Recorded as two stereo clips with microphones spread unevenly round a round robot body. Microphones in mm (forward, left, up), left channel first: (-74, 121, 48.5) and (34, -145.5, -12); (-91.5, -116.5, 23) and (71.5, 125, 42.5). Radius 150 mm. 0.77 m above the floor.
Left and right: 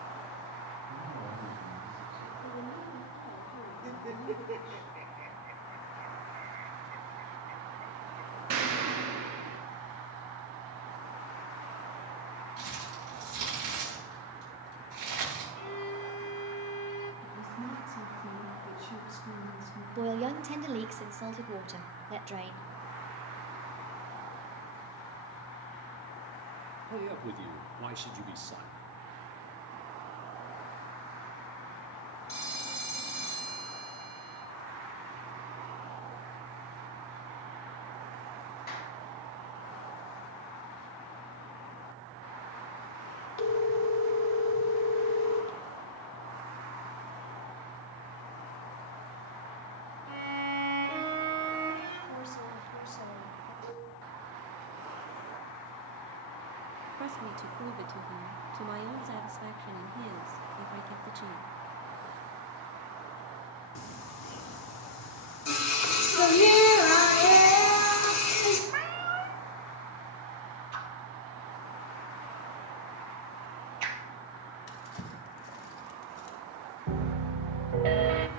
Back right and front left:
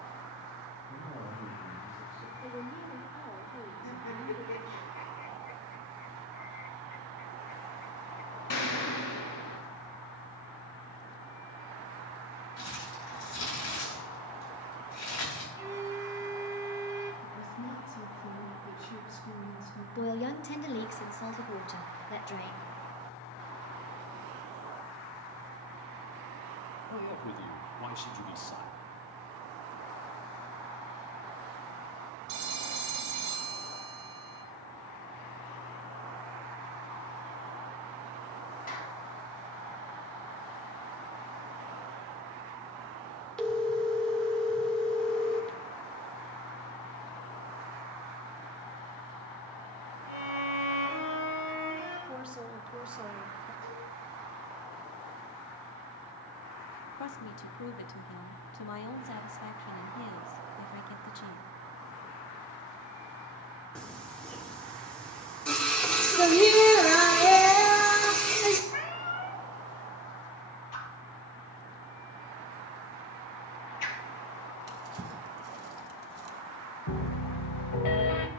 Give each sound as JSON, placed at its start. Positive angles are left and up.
{"t": 0.9, "sound": "a man speaking", "azimuth_deg": -45, "distance_m": 4.0}
{"t": 2.4, "sound": "a woman speaking", "azimuth_deg": 155, "distance_m": 3.5}
{"t": 3.8, "sound": "laughter", "azimuth_deg": -130, "distance_m": 3.0}
{"t": 8.5, "sound": "an explosion", "azimuth_deg": -95, "distance_m": 4.5}
{"t": 12.6, "sound": "crumpling", "azimuth_deg": -85, "distance_m": 9.0}
{"t": 15.6, "sound": "a violin", "azimuth_deg": 135, "distance_m": 1.6}
{"t": 17.2, "sound": "a woman speaking", "azimuth_deg": -160, "distance_m": 4.5}
{"t": 19.9, "sound": "a woman speaking", "azimuth_deg": -105, "distance_m": 1.2}
{"t": 26.9, "sound": "a man speaking", "azimuth_deg": -115, "distance_m": 1.4}
{"t": 32.3, "sound": "a phone ringing", "azimuth_deg": 30, "distance_m": 4.5}
{"t": 38.7, "sound": "a clap", "azimuth_deg": 175, "distance_m": 4.5}
{"t": 43.4, "sound": "a phone ringing", "azimuth_deg": 150, "distance_m": 1.6}
{"t": 50.1, "sound": "a violin", "azimuth_deg": -145, "distance_m": 6.5}
{"t": 52.1, "sound": "a woman speaking", "azimuth_deg": 145, "distance_m": 1.7}
{"t": 53.6, "sound": "a cowbell", "azimuth_deg": -100, "distance_m": 7.5}
{"t": 57.0, "sound": "a woman speaking", "azimuth_deg": -115, "distance_m": 1.1}
{"t": 63.8, "sound": "singing", "azimuth_deg": 150, "distance_m": 2.0}
{"t": 68.7, "sound": "a cat meowing", "azimuth_deg": -55, "distance_m": 1.7}
{"t": 70.7, "sound": "a whoosh", "azimuth_deg": -95, "distance_m": 3.0}
{"t": 74.7, "sound": "a drawer", "azimuth_deg": 115, "distance_m": 3.0}
{"t": 76.9, "sound": "a piano", "azimuth_deg": -90, "distance_m": 1.2}